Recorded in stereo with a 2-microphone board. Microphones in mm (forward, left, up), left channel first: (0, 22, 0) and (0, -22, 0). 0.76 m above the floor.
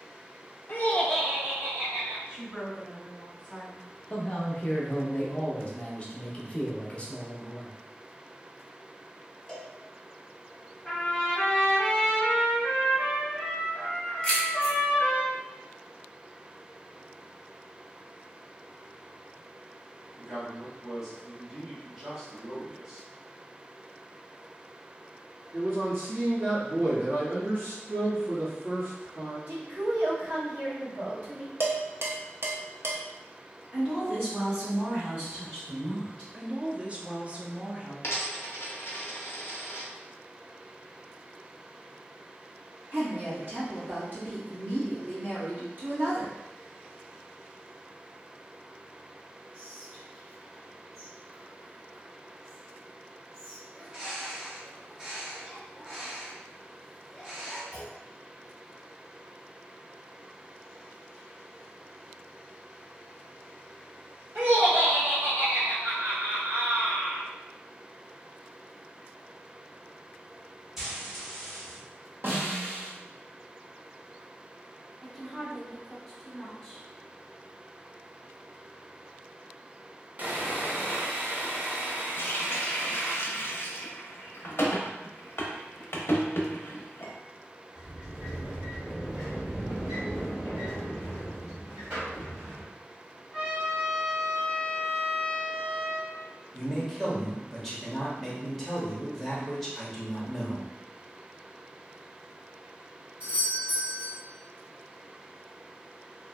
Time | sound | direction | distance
0.7 | laughter | 50° left (ahead or behind) | 0.7 m
2.3 | a woman speaking | 30° right (ahead or behind) | 1.9 m
4.1 | a man speaking | 30° left (ahead or behind) | 0.6 m
9.5 | a cowbell | 15° left (ahead or behind) | 0.9 m
10.8 | a trumpet | centre (ahead or behind) | 1.0 m
14.2 | keys jangling | 20° left (ahead or behind) | 0.9 m
20.2 | a man speaking | 5° right (ahead or behind) | 1.4 m
25.5 | a man speaking | 50° right (ahead or behind) | 1.5 m
29.5 | a woman speaking | 40° right (ahead or behind) | 1.6 m
31.6 | dishes clattering | 60° right (ahead or behind) | 0.5 m
33.7 | a woman speaking | 35° right (ahead or behind) | 1.8 m
36.3 | a woman speaking | 25° right (ahead or behind) | 0.6 m
38.0 | a dropped coin | 55° left (ahead or behind) | 0.8 m
42.9 | a woman speaking | 40° right (ahead or behind) | 1.3 m
49.5 | whispering | 70° right (ahead or behind) | 1.3 m
53.8 | a bird | 10° right (ahead or behind) | 1.0 m
57.7 | a clunk | 30° right (ahead or behind) | 1.3 m
64.3 | laughter | 55° right (ahead or behind) | 1.6 m
70.8 | frying | 5° right (ahead or behind) | 1.0 m
72.2 | a snare drum | 50° right (ahead or behind) | 0.9 m
75.0 | a woman speaking | 10° left (ahead or behind) | 0.8 m
80.2 | sawing | 45° right (ahead or behind) | 0.5 m
82.2 | a running tap | 60° left (ahead or behind) | 0.5 m
87.8 | a sliding door | 25° right (ahead or behind) | 1.7 m
93.3 | a trumpet | 20° right (ahead or behind) | 1.5 m
96.5 | a man speaking | 5° left (ahead or behind) | 1.1 m
103.2 | a doorbell | 30° right (ahead or behind) | 1.9 m